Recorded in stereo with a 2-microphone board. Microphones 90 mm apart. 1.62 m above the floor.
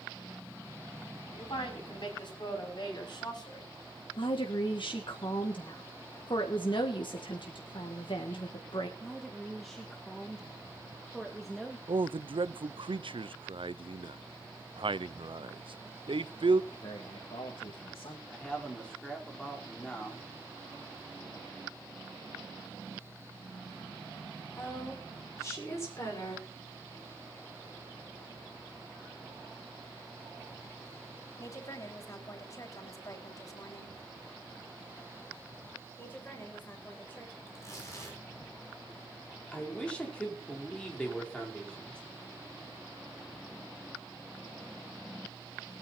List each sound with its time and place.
1.3 s a woman speaking: 65° left (ahead or behind), 5 m; by 3.7 s 55° left (ahead or behind), 6 m
4.2 s a woman speaking: 65° left (ahead or behind), 1.6 m
9.0 s a woman speaking: 5° left (ahead or behind), 1.5 m
11.9 s a man speaking: 70° right (ahead or behind), 0.6 m
16.7 s a man speaking: 90° left, 2.5 m
18.3 s a man speaking: 10° left (ahead or behind), 4.5 m
24.6 s a woman speaking: 35° left (ahead or behind), 7 m
31.4 s a woman speaking: 40° left (ahead or behind), 3.5 m
36.0 s a woman speaking: 25° left (ahead or behind), 8 m
37.5 s tearing paper: 35° left (ahead or behind), 10 m
39.5 s a man speaking: 15° left (ahead or behind), 4.5 m